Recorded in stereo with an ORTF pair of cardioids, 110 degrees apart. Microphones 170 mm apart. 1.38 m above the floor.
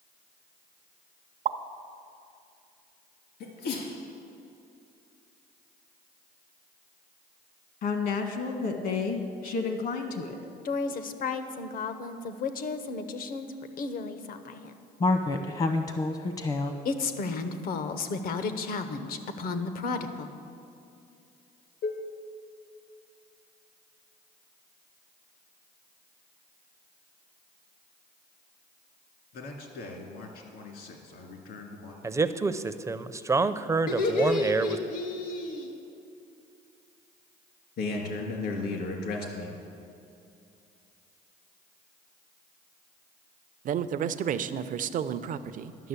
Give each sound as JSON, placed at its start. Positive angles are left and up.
{"t": 1.4, "sound": "a pop", "azimuth_deg": -65, "distance_m": 0.7}
{"t": 3.4, "sound": "a sneeze", "azimuth_deg": 65, "distance_m": 2.5}
{"t": 7.8, "sound": "a woman speaking", "azimuth_deg": 60, "distance_m": 1.5}
{"t": 10.7, "sound": "a woman speaking", "azimuth_deg": 60, "distance_m": 0.9}
{"t": 15.0, "sound": "a woman speaking", "azimuth_deg": 35, "distance_m": 0.8}
{"t": 16.9, "sound": "a woman speaking", "azimuth_deg": 65, "distance_m": 0.9}
{"t": 21.8, "sound": "dishes clattering", "azimuth_deg": 65, "distance_m": 1.0}
{"t": 29.3, "sound": "a man speaking", "azimuth_deg": 70, "distance_m": 2.5}
{"t": 32.0, "sound": "a man speaking", "azimuth_deg": -15, "distance_m": 0.5}
{"t": 33.9, "sound": "laughter", "azimuth_deg": 65, "distance_m": 2.0}
{"t": 37.8, "sound": "a man speaking", "azimuth_deg": 70, "distance_m": 2.5}
{"t": 43.6, "sound": "a man speaking", "azimuth_deg": -50, "distance_m": 0.5}